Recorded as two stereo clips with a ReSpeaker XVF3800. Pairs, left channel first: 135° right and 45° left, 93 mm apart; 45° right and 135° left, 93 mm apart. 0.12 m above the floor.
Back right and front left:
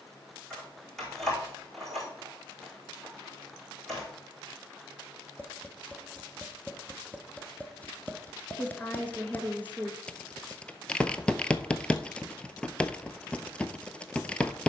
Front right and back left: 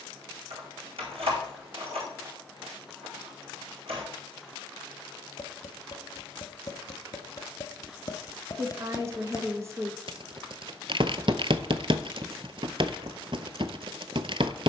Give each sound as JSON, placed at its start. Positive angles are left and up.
{"t": 0.5, "sound": "keys jangling", "azimuth_deg": 135, "distance_m": 4.5}
{"t": 5.4, "sound": "tapping", "azimuth_deg": -70, "distance_m": 0.9}
{"t": 8.6, "sound": "a woman speaking", "azimuth_deg": 165, "distance_m": 1.3}
{"t": 10.1, "sound": "a rattle", "azimuth_deg": 150, "distance_m": 0.5}